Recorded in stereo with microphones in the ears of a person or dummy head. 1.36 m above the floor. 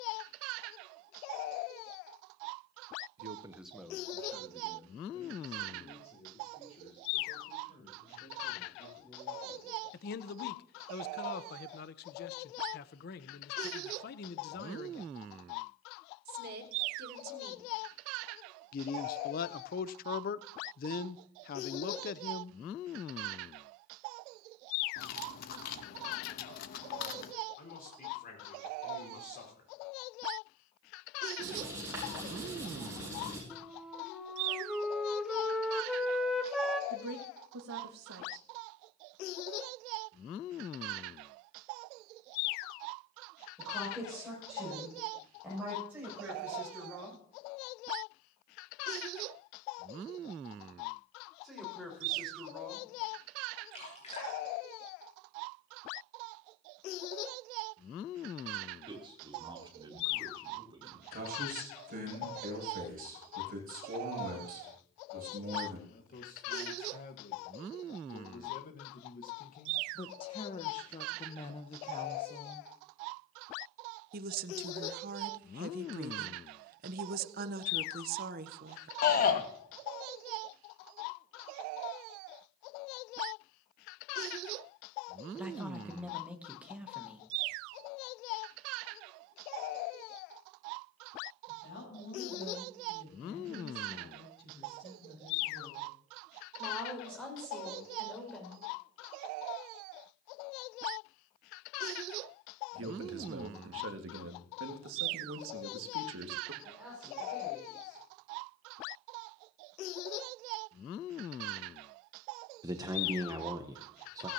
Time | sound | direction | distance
3.2 | a man speaking | 55° right (ahead or behind) | 0.9 m
9.9 | a man speaking | 55° left (ahead or behind) | 0.8 m
16.2 | a woman speaking | 65° right (ahead or behind) | 2.5 m
18.7 | a man speaking | 45° left (ahead or behind) | 0.6 m
25.0 | cutlery clinking | 60° left (ahead or behind) | 0.9 m
27.6 | a man speaking | 60° left (ahead or behind) | 5 m
31.4 | writing | 20° right (ahead or behind) | 8.5 m
33.5 | a flute | 5° right (ahead or behind) | 1.2 m
36.9 | a woman speaking | 75° right (ahead or behind) | 1.8 m
43.6 | a woman speaking | 10° right (ahead or behind) | 7 m
45.9 | a man speaking | 15° right (ahead or behind) | 8 m
51.4 | a man speaking | 5° right (ahead or behind) | 5 m
53.7 | dripping | 45° left (ahead or behind) | 5 m
58.9 | a man speaking | 35° right (ahead or behind) | 3 m
61.1 | a man speaking | 45° right (ahead or behind) | 7 m
65.9 | a man speaking | 55° left (ahead or behind) | 1.6 m
70.0 | a woman speaking | 35° left (ahead or behind) | 1.1 m
74.1 | a woman speaking | 55° right (ahead or behind) | 0.7 m
79.0 | a shout | 55° left (ahead or behind) | 1.8 m
85.3 | a man speaking | 15° right (ahead or behind) | 1.6 m
91.5 | a woman speaking | 70° left (ahead or behind) | 9 m
96.6 | a woman speaking | 10° left (ahead or behind) | 5.5 m
102.8 | a man speaking | 70° right (ahead or behind) | 1.6 m
106.6 | a man speaking | 10° right (ahead or behind) | 5 m
112.6 | a man speaking | 25° right (ahead or behind) | 0.7 m